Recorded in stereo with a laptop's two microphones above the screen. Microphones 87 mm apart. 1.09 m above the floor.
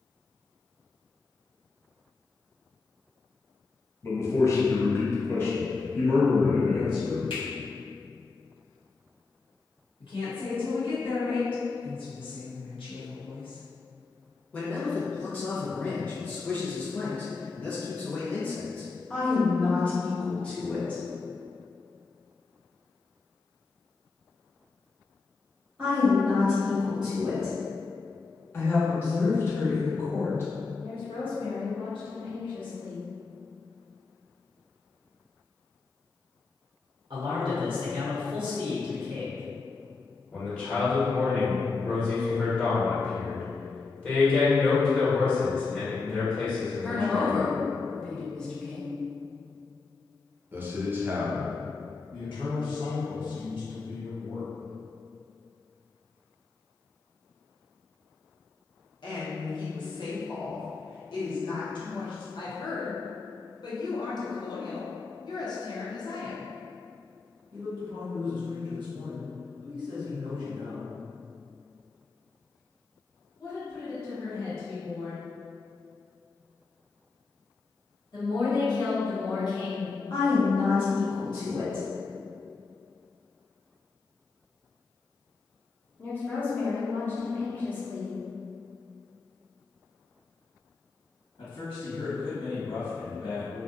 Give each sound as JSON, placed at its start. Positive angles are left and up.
{"t": 4.0, "sound": "a man speaking", "side_deg": 30, "distance_m": 0.5}
{"t": 7.3, "sound": "a finger snap", "side_deg": 80, "distance_m": 1.1}
{"t": 10.0, "sound": "a woman speaking", "side_deg": 80, "distance_m": 1.1}
{"t": 14.5, "sound": "a man speaking", "side_deg": 20, "distance_m": 0.6}
{"t": 19.1, "sound": "a woman speaking", "side_deg": 15, "distance_m": 1.1}
{"t": 25.8, "sound": "a woman speaking", "side_deg": -10, "distance_m": 1.0}
{"t": 28.5, "sound": "a woman speaking", "side_deg": 30, "distance_m": 1.2}
{"t": 30.8, "sound": "a woman speaking", "side_deg": 85, "distance_m": 1.1}
{"t": 37.1, "sound": "a man speaking", "side_deg": -70, "distance_m": 0.7}
{"t": 40.3, "sound": "a man speaking", "side_deg": 10, "distance_m": 1.2}
{"t": 46.8, "sound": "a woman speaking", "side_deg": 10, "distance_m": 0.8}
{"t": 50.5, "sound": "a man speaking", "side_deg": -20, "distance_m": 0.6}
{"t": 52.1, "sound": "a man speaking", "side_deg": 70, "distance_m": 1.4}
{"t": 59.0, "sound": "a woman speaking", "side_deg": 70, "distance_m": 1.0}
{"t": 62.4, "sound": "a woman speaking", "side_deg": 55, "distance_m": 0.6}
{"t": 67.5, "sound": "a man speaking", "side_deg": -60, "distance_m": 1.1}
{"t": 73.4, "sound": "a woman speaking", "side_deg": 35, "distance_m": 1.2}
{"t": 78.1, "sound": "a woman speaking", "side_deg": 60, "distance_m": 1.3}
{"t": 80.1, "sound": "a woman speaking", "side_deg": 60, "distance_m": 1.3}
{"t": 86.0, "sound": "a woman speaking", "side_deg": 20, "distance_m": 1.0}
{"t": 91.4, "sound": "a man speaking", "side_deg": 70, "distance_m": 1.5}